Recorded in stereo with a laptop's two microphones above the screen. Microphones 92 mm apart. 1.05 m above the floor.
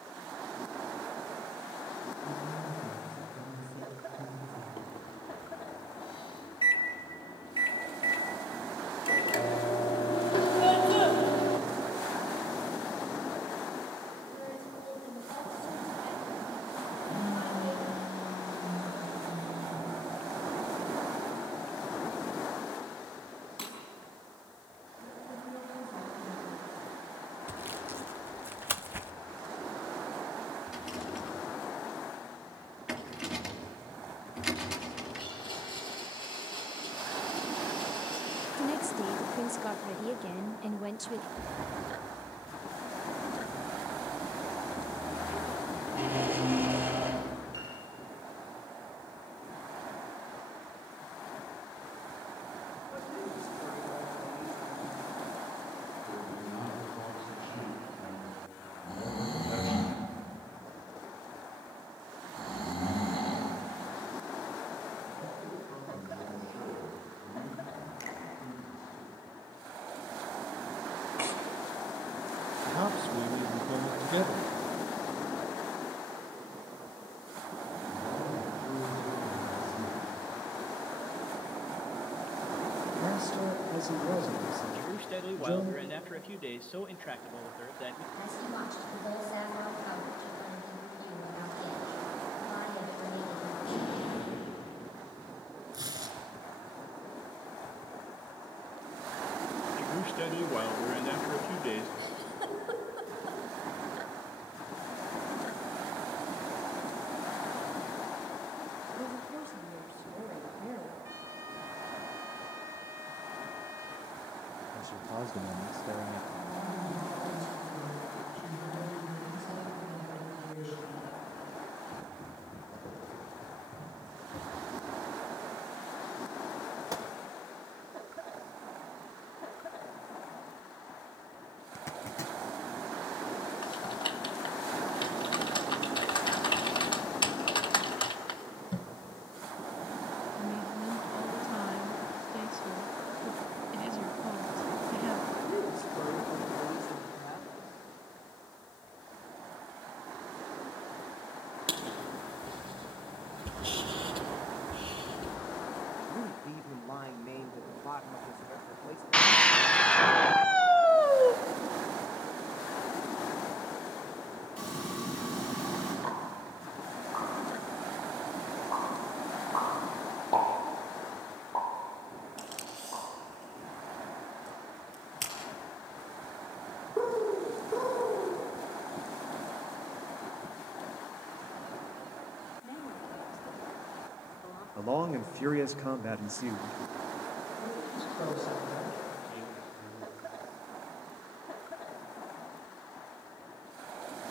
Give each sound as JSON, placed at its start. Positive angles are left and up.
{"t": 2.2, "sound": "a man speaking", "side_deg": 55, "distance_m": 9.0}
{"t": 4.8, "sound": "a microwave", "side_deg": 70, "distance_m": 1.9}
{"t": 10.6, "sound": "a scream", "side_deg": 70, "distance_m": 6.0}
{"t": 14.2, "sound": "a woman speaking", "side_deg": 85, "distance_m": 5.5}
{"t": 17.1, "sound": "a phone buzzing", "side_deg": 50, "distance_m": 2.5}
{"t": 23.6, "sound": "breaking glass", "side_deg": 80, "distance_m": 6.0}
{"t": 25.0, "sound": "a woman speaking", "side_deg": 55, "distance_m": 8.0}
{"t": 27.5, "sound": "sawing", "side_deg": -25, "distance_m": 1.0}
{"t": 30.7, "sound": "a rattle", "side_deg": -5, "distance_m": 2.5}
{"t": 35.2, "sound": "a blender", "side_deg": 60, "distance_m": 7.5}
{"t": 38.6, "sound": "a woman speaking", "side_deg": 0, "distance_m": 0.5}
{"t": 41.4, "sound": "a sliding door", "side_deg": -20, "distance_m": 4.0}
{"t": 47.5, "sound": "a piano", "side_deg": 40, "distance_m": 5.5}
{"t": 52.9, "sound": "a woman speaking", "side_deg": 15, "distance_m": 4.5}
{"t": 56.0, "sound": "a man speaking", "side_deg": 60, "distance_m": 6.5}
{"t": 58.9, "sound": "snoring", "side_deg": 85, "distance_m": 5.5}
{"t": 65.0, "sound": "a man speaking", "side_deg": 40, "distance_m": 7.5}
{"t": 68.0, "sound": "a finger snap", "side_deg": 45, "distance_m": 4.0}
{"t": 71.2, "sound": "tearing paper", "side_deg": -25, "distance_m": 1.4}
{"t": 72.6, "sound": "a man speaking", "side_deg": -55, "distance_m": 1.4}
{"t": 77.9, "sound": "a man speaking", "side_deg": 40, "distance_m": 8.0}
{"t": 83.0, "sound": "a man speaking", "side_deg": -50, "distance_m": 1.8}
{"t": 84.7, "sound": "a man speaking", "side_deg": 15, "distance_m": 0.6}
{"t": 88.2, "sound": "a woman speaking", "side_deg": 40, "distance_m": 5.5}
{"t": 93.6, "sound": "an explosion", "side_deg": 70, "distance_m": 4.5}
{"t": 95.7, "sound": "tearing paper", "side_deg": -45, "distance_m": 2.5}
{"t": 99.8, "sound": "a man speaking", "side_deg": 15, "distance_m": 0.9}
{"t": 102.0, "sound": "a giggle", "side_deg": -55, "distance_m": 4.5}
{"t": 108.9, "sound": "a woman speaking", "side_deg": -25, "distance_m": 1.7}
{"t": 111.0, "sound": "a trumpet", "side_deg": -30, "distance_m": 3.0}
{"t": 114.7, "sound": "a man speaking", "side_deg": -40, "distance_m": 0.7}
{"t": 116.3, "sound": "a woman speaking", "side_deg": 10, "distance_m": 9.0}
{"t": 121.9, "sound": "footsteps", "side_deg": 65, "distance_m": 4.5}
{"t": 126.9, "sound": "a gunshot", "side_deg": -40, "distance_m": 1.7}
{"t": 131.8, "sound": "a zipper", "side_deg": 30, "distance_m": 0.7}
{"t": 133.6, "sound": "typing on a keyboard", "side_deg": 60, "distance_m": 1.1}
{"t": 140.3, "sound": "a woman speaking", "side_deg": -10, "distance_m": 0.5}
{"t": 145.3, "sound": "a woman speaking", "side_deg": 50, "distance_m": 3.5}
{"t": 151.7, "sound": "writing", "side_deg": -85, "distance_m": 3.5}
{"t": 156.1, "sound": "a man speaking", "side_deg": 25, "distance_m": 1.3}
{"t": 159.1, "sound": "a scream", "side_deg": 15, "distance_m": 0.7}
{"t": 164.6, "sound": "frying", "side_deg": 15, "distance_m": 9.0}
{"t": 166.0, "sound": "a pop", "side_deg": 50, "distance_m": 6.5}
{"t": 172.4, "sound": "tape being pulled", "side_deg": 5, "distance_m": 4.5}
{"t": 177.0, "sound": "a bird", "side_deg": 10, "distance_m": 1.8}
{"t": 182.6, "sound": "a woman speaking", "side_deg": 40, "distance_m": 2.0}
{"t": 184.8, "sound": "a man speaking", "side_deg": -30, "distance_m": 1.2}
{"t": 187.6, "sound": "a man speaking", "side_deg": 80, "distance_m": 7.5}